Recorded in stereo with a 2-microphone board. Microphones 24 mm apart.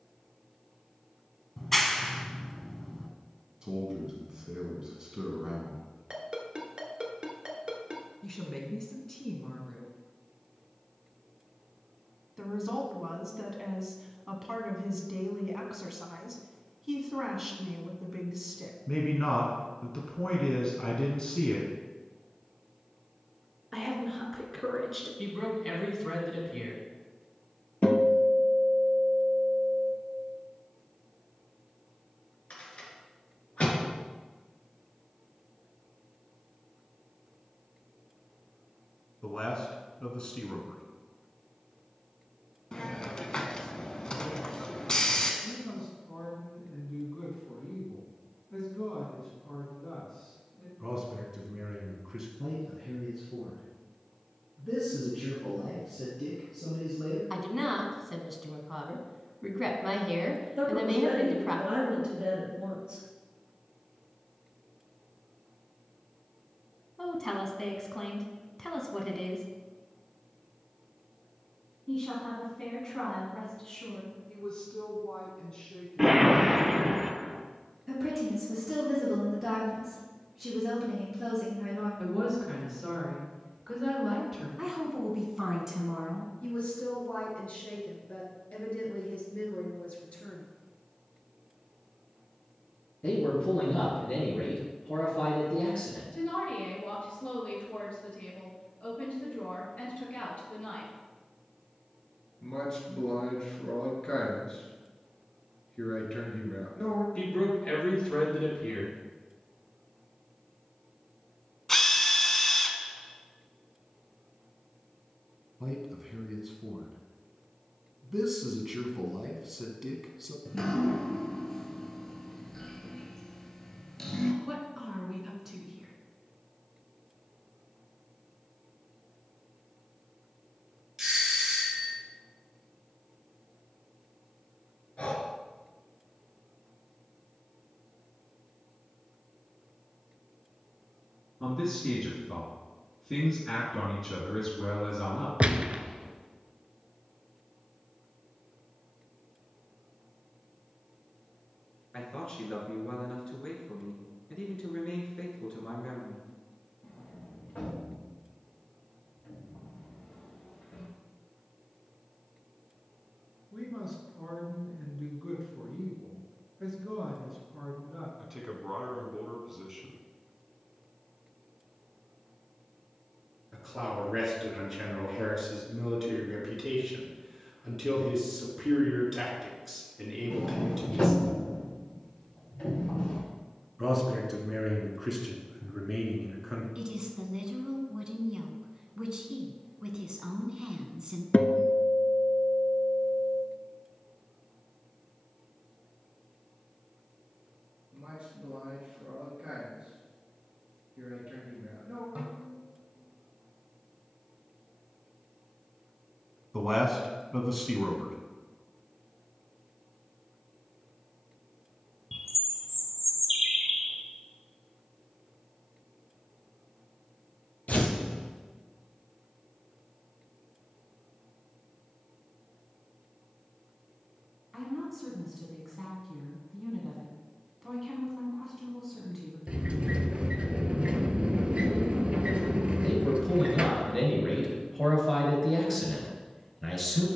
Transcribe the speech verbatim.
Soldiers and sailors stood around. You shall make me some tea, Margaret. The result was that as a part of his daily exercise, he thrashed me with the big stick. Maybe not, but the point is, I didn't see it. I have not the courage to... He broke every thread that appeared. The last of the sea ropery. We must pardon and do good for evil, as God has pardoned us. And prospect of marrying a Christian light of Harriet's Ford. This is a cheerful life, said Dick some days later. I do not, said Mister Micawber, regret my hair, Supper and I may have been deprived. But I went to bed at once. Oh, tell us, they exclaimed. Tell us what it is. He shall have a fair trial, rest assured. He was still white and shaking. Her prettiness was still visible in the darkness. She was opening and closing her enormous... I was kind of sorry, because I liked her. I hope it will be fine tomorrow. He was still white and shaken, but evidently his middling was returning. They were pulling up, at any rate, horrified at the accident. Thénardier walked slowly towards the table, opened the drawer, and took out the knife. Much obliged for all your kindness. Here I turned you round. No. He broke every thread that appeared. Light of Harriet's Ford. This is a cheerful life, said Dick. So what are we up to here? On this stage of thought, things act on each other as well as on us. I thought she loved me well enough to wait for me, and even to remain faithful to my memory. We must pardon and do good for evil, as God has pardoned us. I take a broader and bolder position. A cloud rested on General Harris's military reputation until his superior tactics enabled him to miss prospect of marrying a Christian and remaining in a country. It is the literal wooden yoke which he, with his own hands, and much obliged for all your kindness. Here I turned you round. No. The last of the sea ropery. I am not certain as to the exact year, the unit of it, though I can with unquestionable certainty repeat. They were pulling up, at any rate, horrified at the accident, and I soon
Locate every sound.
1.6 s a clap: 10° left (ahead or behind), 0.9 m
3.6 s a man speaking: 25° right (ahead or behind), 1.3 m
6.1 s a ringtone: 40° right (ahead or behind), 1.3 m
8.2 s a woman speaking: 15° left (ahead or behind), 1.6 m
12.4 s a woman speaking: 10° right (ahead or behind), 1.1 m
18.9 s a man speaking: 30° left (ahead or behind), 1.2 m
23.7 s a woman speaking: centre (ahead or behind), 1.8 m
25.2 s a man speaking: 20° left (ahead or behind), 1.7 m
27.8 s a guitar: 55° left (ahead or behind), 2.5 m
32.5 s a rattle: 55° left (ahead or behind), 2.5 m
39.2 s a man speaking: 35° left (ahead or behind), 1.4 m
42.7 s a hiss: 35° left (ahead or behind), 0.8 m
45.4 s a man speaking: 20° left (ahead or behind), 2.0 m
50.8 s a man speaking: 20° right (ahead or behind), 1.1 m
52.4 s a man speaking: 5° left (ahead or behind), 1.8 m
57.3 s a woman speaking: centre (ahead or behind), 1.0 m
60.6 s a woman speaking: 35° right (ahead or behind), 3.5 m
67.0 s a woman speaking: 15° left (ahead or behind), 1.0 m
71.9 s a woman speaking: 25° left (ahead or behind), 1.5 m
74.3 s a woman speaking: 35° left (ahead or behind), 1.3 m
76.0 s a whoosh: 10° right (ahead or behind), 0.7 m
77.9 s a woman speaking: 5° right (ahead or behind), 3 m
82.0 s a woman speaking: 5° right (ahead or behind), 2 m
84.6 s a woman speaking: 20° right (ahead or behind), 1.6 m
86.4 s a woman speaking: 60° left (ahead or behind), 2.5 m
93.0 s a man speaking: 60° left (ahead or behind), 3 m
96.1 s a woman speaking: 65° left (ahead or behind), 3 m
102.4 s a man speaking: 30° left (ahead or behind), 2.5 m
107.2 s a man speaking: 50° left (ahead or behind), 3 m
111.7 s a drill: 15° left (ahead or behind), 0.7 m
115.6 s a man speaking: 10° right (ahead or behind), 1.0 m
120.5 s dripping: 20° left (ahead or behind), 1.0 m
124.4 s a woman speaking: 10° right (ahead or behind), 1.9 m
131.0 s a doorbell: 15° right (ahead or behind), 2.5 m
135.0 s breathing: 55° left (ahead or behind), 1.1 m
141.4 s a man speaking: centre (ahead or behind), 2.5 m
145.4 s a gunshot: 50° right (ahead or behind), 0.5 m
151.9 s a man speaking: 40° left (ahead or behind), 2 m
156.8 s a sliding door: 80° left, 3.5 m
163.5 s a man speaking: centre (ahead or behind), 2 m
168.2 s a man speaking: 5° right (ahead or behind), 1.3 m
173.5 s a man speaking: centre (ahead or behind), 3 m
180.3 s a sliding door: 60° left (ahead or behind), 3.5 m
183.8 s a man speaking: 5° right (ahead or behind), 1.5 m
186.8 s a woman speaking: 30° right (ahead or behind), 1.1 m
191.3 s a guitar: 50° left (ahead or behind), 0.6 m
197.9 s a man speaking: 40° right (ahead or behind), 2.5 m
202.2 s a snare drum: 60° right (ahead or behind), 3 m
206.5 s a man speaking: 5° left (ahead or behind), 1.1 m
212.1 s a bird: 5° right (ahead or behind), 1.1 m
217.7 s tearing paper: 80° left, 1.6 m
224.5 s a woman speaking: 5° right (ahead or behind), 1.5 m
229.5 s a sliding door: 55° right (ahead or behind), 0.7 m
232.8 s a man speaking: 5° left (ahead or behind), 2.5 m